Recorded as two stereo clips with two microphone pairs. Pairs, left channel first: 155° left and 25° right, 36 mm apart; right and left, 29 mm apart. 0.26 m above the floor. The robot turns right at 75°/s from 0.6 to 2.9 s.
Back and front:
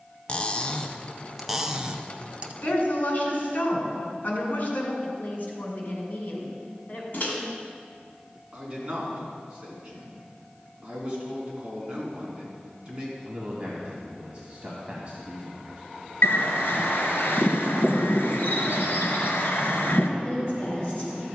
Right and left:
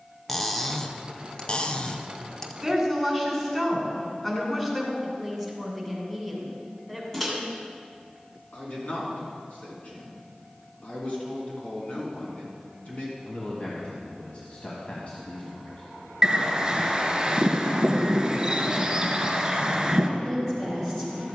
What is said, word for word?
There's the luscious stone, under which they will. The glazed form begin immediately. Then it. I did not, said Jim. I was told to call no one and to make. A little of everything was stuck fast to these wires. At its best,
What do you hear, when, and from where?
0.3 s cutlery clinking: straight behind, 0.7 m; by 2.5 s 35° right, 0.7 m
2.6 s a woman speaking: 165° left, 2.5 m; by 4.9 s 175° right, 2.5 m
5.0 s a woman speaking: 175° right, 2.5 m
7.1 s a microwave: 170° right, 2.5 m
8.5 s a man speaking: 90° right, 3 m
13.2 s a man speaking: 75° right, 1.5 m
16.2 s a bird: 155° left, 1.5 m
20.2 s a woman speaking: 150° right, 4 m